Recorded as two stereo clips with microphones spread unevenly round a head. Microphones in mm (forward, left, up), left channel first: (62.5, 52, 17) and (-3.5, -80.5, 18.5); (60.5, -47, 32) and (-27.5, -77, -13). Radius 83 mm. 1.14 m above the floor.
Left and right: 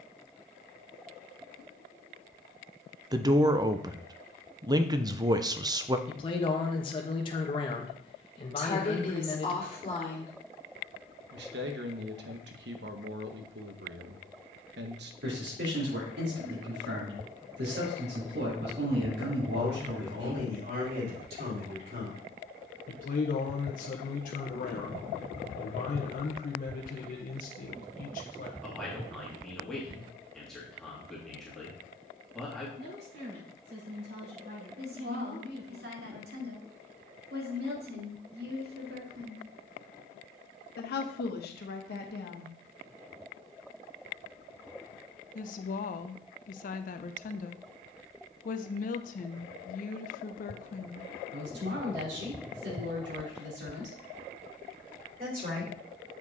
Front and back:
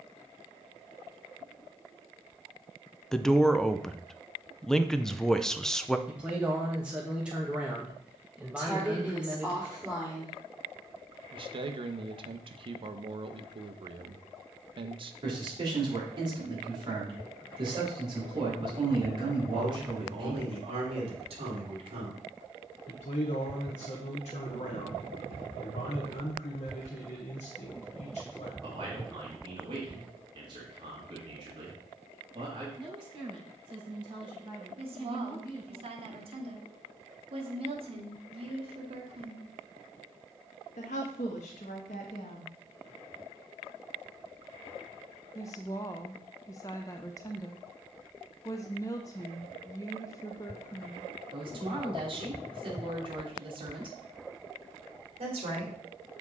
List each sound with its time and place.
3.1 s a man speaking: 130° right, 0.5 m
6.1 s a man speaking: 125° left, 1.2 m
8.6 s a woman speaking: 120° left, 2.5 m
11.3 s a man speaking: 140° right, 1.0 m
15.2 s a man speaking: 135° right, 3.5 m
19.5 s a man speaking: 150° right, 4 m
22.9 s a man speaking: 60° left, 0.9 m
28.6 s a man speaking: 150° left, 2 m
32.8 s a woman speaking: 135° right, 4.5 m
34.8 s a woman speaking: 150° right, 2 m
40.8 s a woman speaking: 55° left, 1.3 m
45.4 s a woman speaking: 95° left, 0.6 m
51.3 s a woman speaking: 135° right, 2.5 m
55.2 s a woman speaking: 155° right, 4 m